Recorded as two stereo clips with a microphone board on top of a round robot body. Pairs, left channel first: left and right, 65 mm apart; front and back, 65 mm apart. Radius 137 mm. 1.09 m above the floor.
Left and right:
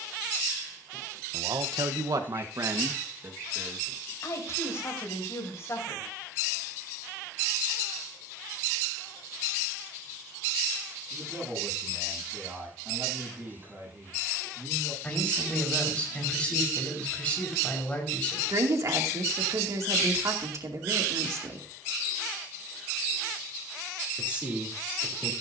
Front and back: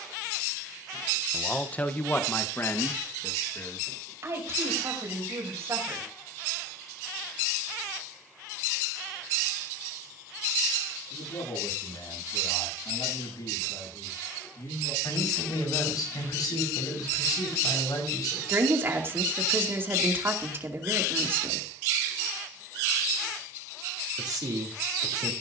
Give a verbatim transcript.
Oh, I'll tell you what, my friend, said Spiz. I too suffered as you have suffered. Be careful with you, man, said I. And let me be, cried he. I instantly arose and perceived that it was perceived by a large user. During his absence, the prisoners had been talking together very earnestly. Let's see.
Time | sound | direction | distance
1.3 | a man speaking | 80° right | 1.0 m
4.2 | a woman speaking | 130° left | 4.5 m
11.1 | a man speaking | 25° right | 9.5 m
15.0 | a man speaking | 20° left | 4.5 m
18.5 | a woman speaking | 125° right | 2.5 m
24.2 | a man speaking | 160° right | 3 m